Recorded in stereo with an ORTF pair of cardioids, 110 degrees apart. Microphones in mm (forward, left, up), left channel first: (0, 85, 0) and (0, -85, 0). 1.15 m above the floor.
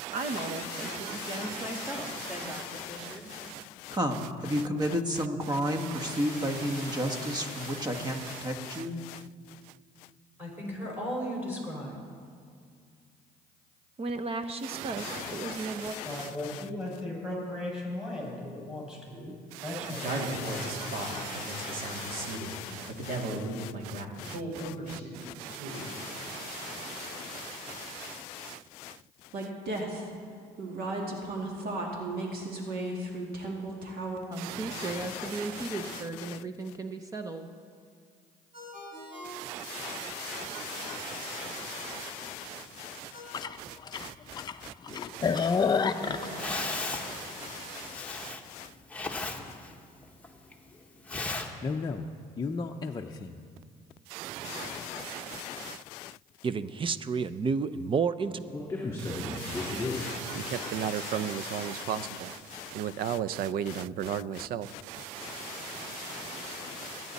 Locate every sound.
0.1 s a woman speaking: 65° right, 1.2 m; by 3.3 s 5° right, 3 m
3.9 s a woman speaking: 25° right, 1.3 m
10.4 s a woman speaking: 10° right, 5 m
14.0 s a woman speaking: 40° right, 1.0 m
16.0 s a man speaking: 5° right, 6 m
19.9 s a man speaking: 60° right, 2.5 m
24.2 s a man speaking: 60° right, 5 m
29.3 s a woman speaking: 70° right, 2 m
34.3 s a woman speaking: 20° right, 0.7 m
38.5 s a ringtone: 35° right, 6.5 m
43.3 s chewing: 25° left, 0.6 m
46.4 s a whoosh: 10° left, 1.2 m
51.6 s a man speaking: 25° left, 0.6 m
56.4 s a man speaking: 30° right, 0.5 m
58.5 s a man speaking: 15° left, 3.5 m
60.4 s a man speaking: 65° right, 0.6 m